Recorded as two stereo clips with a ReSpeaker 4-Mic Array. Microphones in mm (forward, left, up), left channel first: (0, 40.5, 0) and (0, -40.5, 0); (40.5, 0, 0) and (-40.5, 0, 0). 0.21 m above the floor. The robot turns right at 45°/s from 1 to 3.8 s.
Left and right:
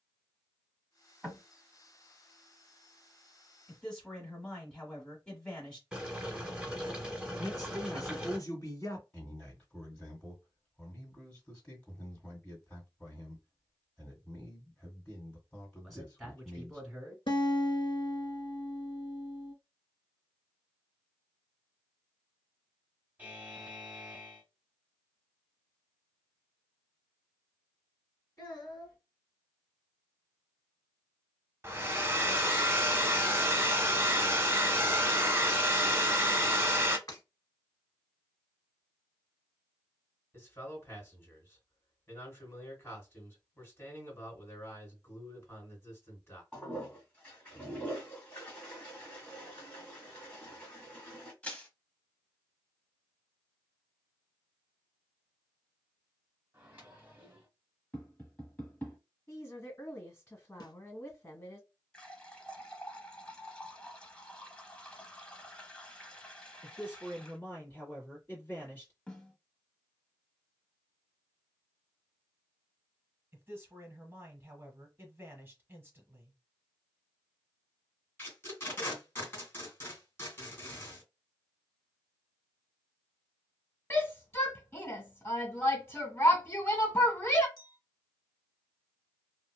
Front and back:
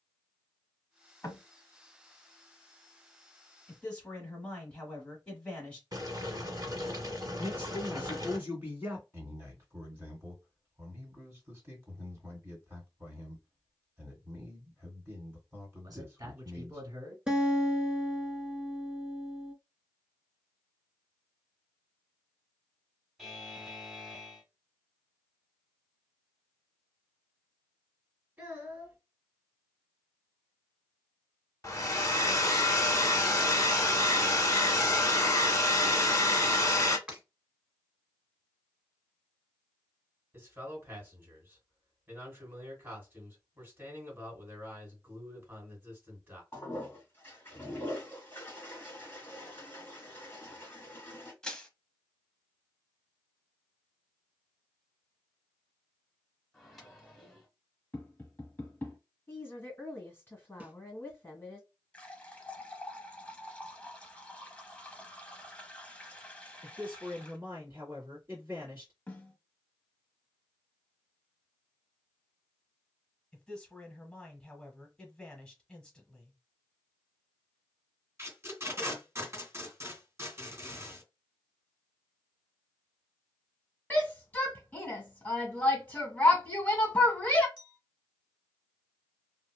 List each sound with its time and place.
1.2 s knocking: 15° right, 1.6 m; by 1.4 s 5° right, 1.6 m
3.7 s a man speaking: 40° left, 0.9 m; by 5.8 s 45° left, 0.9 m
5.9 s boiling: 170° right, 1.6 m
7.4 s a man speaking: 120° left, 1.8 m
9.1 s a man speaking: 150° left, 2.0 m
15.8 s a man speaking: 175° left, 1.5 m
17.3 s a guitar: 100° left, 0.5 m
23.2 s a buzzer: 85° right, 0.8 m
28.4 s a child speaking: 125° left, 1.4 m
31.6 s a hair dryer: 40° right, 0.6 m
37.1 s breaking glass: 105° left, 1.2 m
40.3 s a man speaking: 135° left, 2.0 m
46.5 s a toilet flushing: 35° left, 1.3 m
51.4 s crushing: 60° left, 0.7 m
56.5 s a microwave: 75° right, 1.0 m
57.9 s tapping: 35° left, 1.1 m
59.3 s a woman speaking: 50° left, 1.5 m
60.6 s a snare drum: 110° left, 0.5 m
61.9 s a running tap: 40° left, 0.7 m
66.6 s a man speaking: 140° left, 1.4 m
69.1 s a snare drum: 35° left, 0.9 m
73.3 s a man speaking: 65° right, 1.1 m
78.2 s tape being pulled: 140° left, 2.0 m
83.9 s a shout: 55° left, 1.5 m
87.6 s a clink: 105° left, 1.1 m